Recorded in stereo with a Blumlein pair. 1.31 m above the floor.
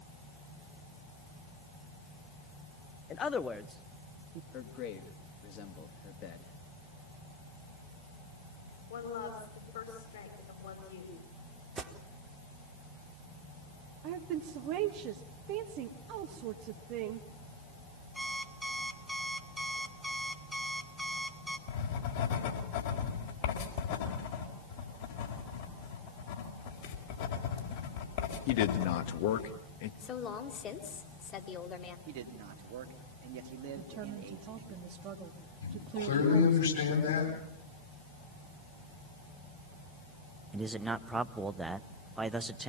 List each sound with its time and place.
3.1 s a man speaking: 30° left, 0.8 m; by 4.4 s 45° right, 0.9 m
4.5 s a man speaking: 35° left, 2.5 m
8.9 s a woman speaking: 60° left, 6 m
11.8 s an alarm: 20° right, 2.0 m
14.0 s a woman speaking: 40° right, 1.4 m
18.1 s an alarm clock: straight ahead, 1.6 m
21.7 s writing: 50° left, 4.5 m
28.5 s a man speaking: 50° left, 1.8 m
30.0 s a woman speaking: 25° left, 3 m
32.1 s a man speaking: 50° right, 2 m
33.8 s a woman speaking: 35° right, 2.0 m
35.6 s a man speaking: 70° left, 9.5 m
40.5 s a man speaking: 10° right, 0.9 m